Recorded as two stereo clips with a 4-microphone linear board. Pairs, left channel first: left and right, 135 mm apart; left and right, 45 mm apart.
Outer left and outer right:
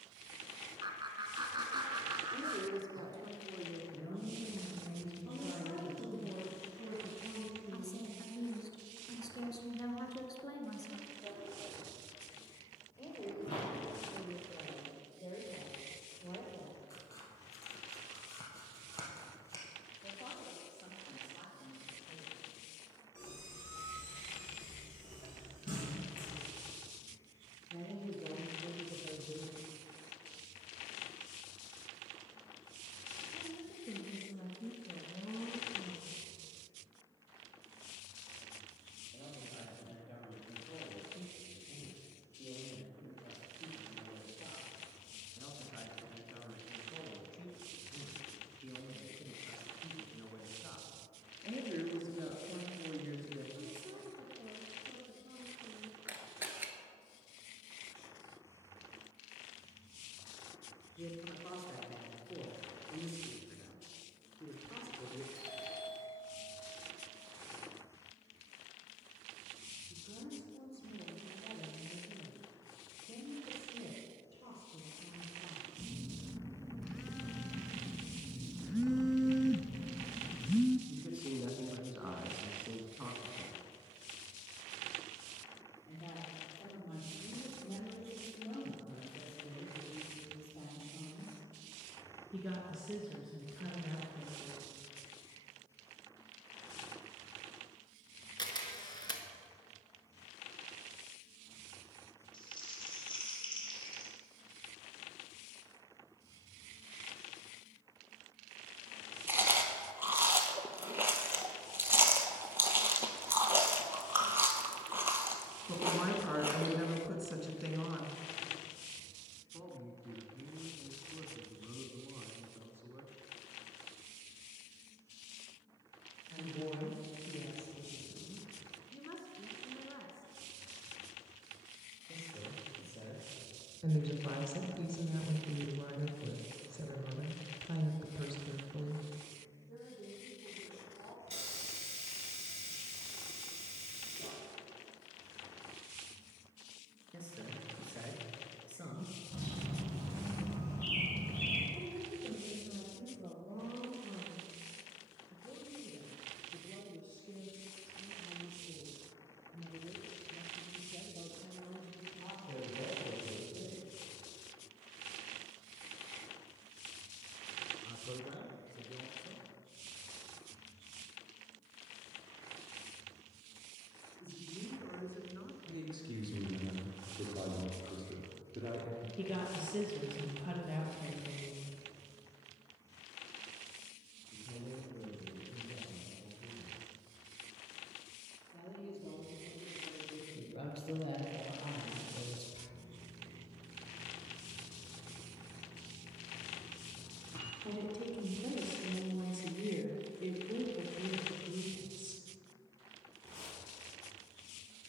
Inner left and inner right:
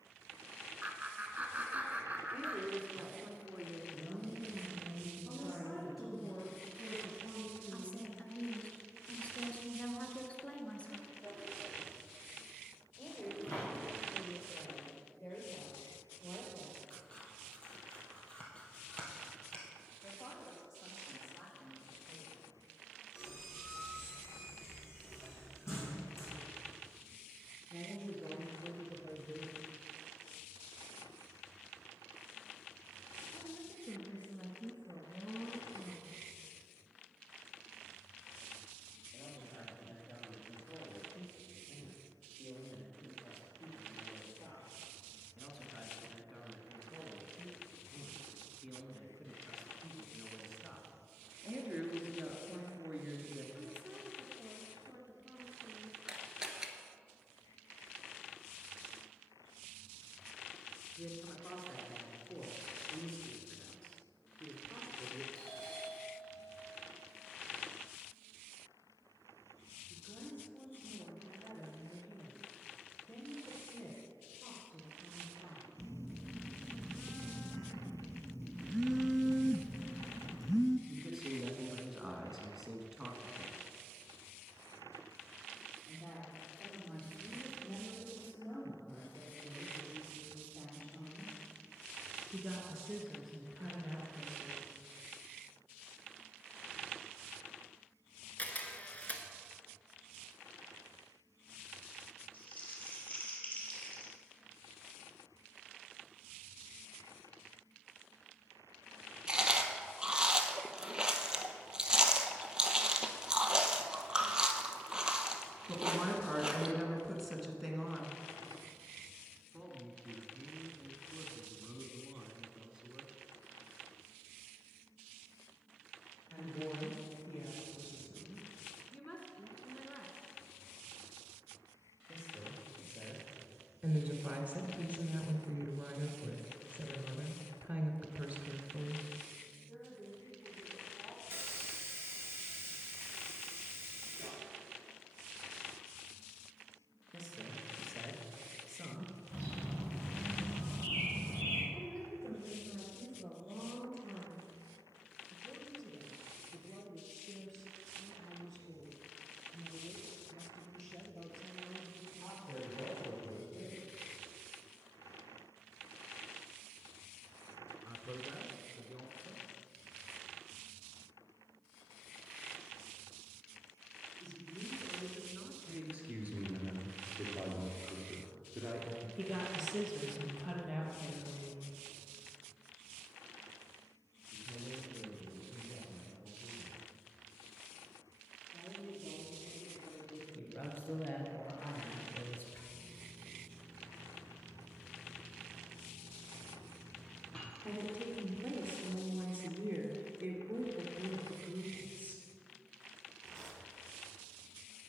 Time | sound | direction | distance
0.8 | laughter | 35° right (ahead or behind) | 1.9 m
2.3 | a woman speaking | 30° right (ahead or behind) | 1.4 m
3.9 | a woman speaking | centre (ahead or behind) | 3 m
5.2 | a woman speaking | 20° left (ahead or behind) | 2 m
7.7 | a woman speaking | 30° left (ahead or behind) | 1.5 m
11.2 | a drawer | 40° left (ahead or behind) | 4.5 m
13.0 | a woman speaking | 35° left (ahead or behind) | 3 m
16.9 | scissors | 25° left (ahead or behind) | 2.0 m
20.0 | a woman speaking | 60° left (ahead or behind) | 3.5 m
23.1 | a squeak | 80° left | 4 m
27.7 | a man speaking | 35° left (ahead or behind) | 3 m
33.3 | a woman speaking | 35° left (ahead or behind) | 1.5 m
39.1 | a man speaking | 55° left (ahead or behind) | 3.5 m
45.4 | a man speaking | 5° left (ahead or behind) | 1.7 m
51.4 | a woman speaking | 25° right (ahead or behind) | 2 m
53.5 | a woman speaking | 35° right (ahead or behind) | 1.9 m
56.0 | a camera shutter | 15° right (ahead or behind) | 1.0 m
61.0 | a man speaking | 25° left (ahead or behind) | 1.9 m
65.3 | a doorbell | 25° left (ahead or behind) | 2.5 m
69.8 | a woman speaking | 45° left (ahead or behind) | 3 m
75.8 | a phone buzzing | centre (ahead or behind) | 0.5 m
80.9 | a man speaking | 10° right (ahead or behind) | 1.2 m
85.9 | a woman speaking | 45° left (ahead or behind) | 3.5 m
92.3 | a woman speaking | 5° right (ahead or behind) | 1.7 m
98.4 | a camera shutter | 35° left (ahead or behind) | 1.2 m
102.3 | crumpling | 35° left (ahead or behind) | 2.5 m
109.3 | chewing | 15° right (ahead or behind) | 0.9 m
115.7 | a woman speaking | centre (ahead or behind) | 1.8 m
119.5 | a man speaking | 20° right (ahead or behind) | 1.3 m
126.3 | a woman speaking | 55° left (ahead or behind) | 3 m
128.9 | a woman speaking | 30° left (ahead or behind) | 1.2 m
132.1 | a man speaking | 55° left (ahead or behind) | 3 m
133.8 | a woman speaking | 30° right (ahead or behind) | 1.2 m
139.7 | a woman speaking | 75° left (ahead or behind) | 4.5 m
141.3 | a hiss | 55° right (ahead or behind) | 2 m
147.1 | a man speaking | 10° right (ahead or behind) | 2 m
149.3 | a bird | 80° left | 4 m
151.7 | a woman speaking | 20° left (ahead or behind) | 3.5 m
155.3 | a woman speaking | 10° left (ahead or behind) | 3 m
162.2 | a man speaking | 50° left (ahead or behind) | 4.5 m
167.8 | a man speaking | 40° right (ahead or behind) | 1.2 m
174.2 | a man speaking | 15° left (ahead or behind) | 1.5 m
175.7 | a man speaking | 35° right (ahead or behind) | 2.5 m
179.2 | a woman speaking | 10° right (ahead or behind) | 2.5 m
184.3 | a man speaking | 35° left (ahead or behind) | 2.5 m
188.5 | a man speaking | 50° left (ahead or behind) | 3 m
190.3 | a man speaking | 50° left (ahead or behind) | 2 m
192.7 | a microwave | 15° left (ahead or behind) | 2.5 m
197.6 | a woman speaking | 35° right (ahead or behind) | 2 m
203.2 | tearing paper | 10° left (ahead or behind) | 3 m